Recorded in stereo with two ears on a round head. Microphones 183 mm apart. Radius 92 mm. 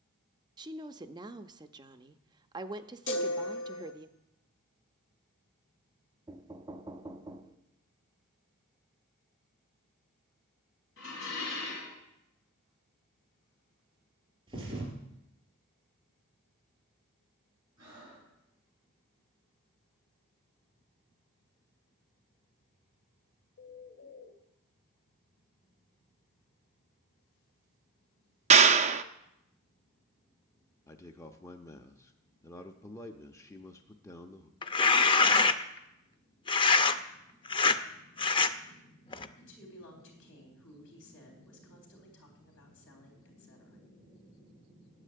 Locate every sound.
0.6 s a woman speaking: 20° right (ahead or behind), 0.5 m
3.1 s a chime: 65° left (ahead or behind), 1.2 m
6.3 s knocking: 20° right (ahead or behind), 0.6 m
11.0 s dishes clattering: 65° left (ahead or behind), 3.5 m
14.5 s a thud: 25° right (ahead or behind), 3.5 m
17.8 s breathing: 20° right (ahead or behind), 8.5 m
23.6 s a bird: 75° left (ahead or behind), 1.2 m
28.5 s a clap: 35° right (ahead or behind), 0.6 m
30.9 s a man speaking: 15° left (ahead or behind), 0.5 m
34.6 s tearing paper: 25° left (ahead or behind), 0.6 m
39.4 s a woman speaking: 75° left (ahead or behind), 4 m